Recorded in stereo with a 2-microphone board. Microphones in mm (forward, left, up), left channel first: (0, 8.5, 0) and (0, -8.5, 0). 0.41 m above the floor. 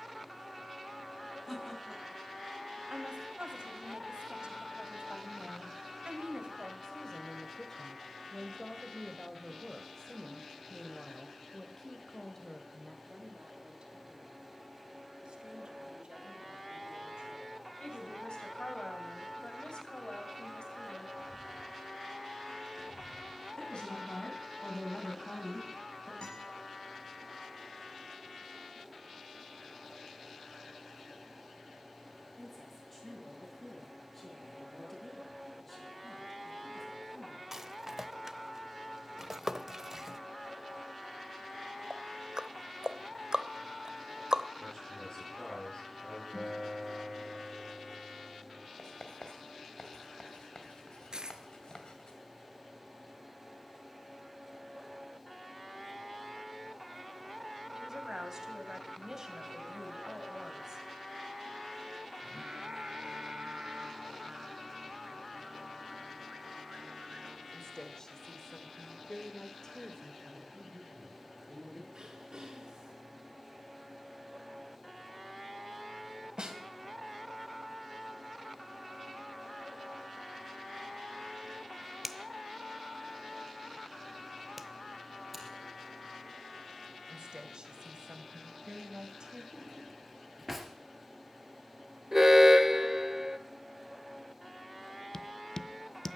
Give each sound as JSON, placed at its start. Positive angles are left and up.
{"t": 1.5, "sound": "laughter", "side_deg": 20, "distance_m": 4.0}
{"t": 2.9, "sound": "a woman speaking", "side_deg": -65, "distance_m": 2.0}
{"t": 6.8, "sound": "a woman speaking", "side_deg": 30, "distance_m": 1.5}
{"t": 13.0, "sound": "a woman speaking", "side_deg": -60, "distance_m": 2.5}
{"t": 17.8, "sound": "a woman speaking", "side_deg": 65, "distance_m": 3.0}
{"t": 21.2, "sound": "footsteps", "side_deg": 65, "distance_m": 8.0}
{"t": 23.6, "sound": "a woman speaking", "side_deg": 70, "distance_m": 3.5}
{"t": 26.2, "sound": "a guitar", "side_deg": 75, "distance_m": 8.5}
{"t": 32.2, "sound": "a woman speaking", "side_deg": 20, "distance_m": 8.0}
{"t": 37.5, "sound": "a rattle", "side_deg": -20, "distance_m": 0.9}
{"t": 41.9, "sound": "ticking", "side_deg": -50, "distance_m": 0.7}
{"t": 44.6, "sound": "a man speaking", "side_deg": 50, "distance_m": 7.5}
{"t": 46.3, "sound": "a guitar", "side_deg": 35, "distance_m": 7.5}
{"t": 48.8, "sound": "writing", "side_deg": 55, "distance_m": 2.5}
{"t": 51.1, "sound": "a dropped coin", "side_deg": -50, "distance_m": 0.9}
{"t": 57.7, "sound": "a woman speaking", "side_deg": -30, "distance_m": 2.5}
{"t": 62.2, "sound": "singing", "side_deg": -60, "distance_m": 1.9}
{"t": 67.5, "sound": "a woman speaking", "side_deg": 35, "distance_m": 1.3}
{"t": 70.2, "sound": "a man speaking", "side_deg": 20, "distance_m": 3.5}
{"t": 71.9, "sound": "throat clearing", "side_deg": -45, "distance_m": 5.5}
{"t": 76.4, "sound": "a snare drum", "side_deg": -50, "distance_m": 2.5}
{"t": 82.0, "sound": "a finger snap", "side_deg": -10, "distance_m": 1.0}
{"t": 85.3, "sound": "scissors", "side_deg": 0, "distance_m": 3.5}
{"t": 87.1, "sound": "a woman speaking", "side_deg": -55, "distance_m": 2.5}
{"t": 89.5, "sound": "a drawer", "side_deg": -5, "distance_m": 2.0}
{"t": 92.1, "sound": "an alarm", "side_deg": -25, "distance_m": 0.9}
{"t": 95.1, "sound": "tapping", "side_deg": 35, "distance_m": 0.5}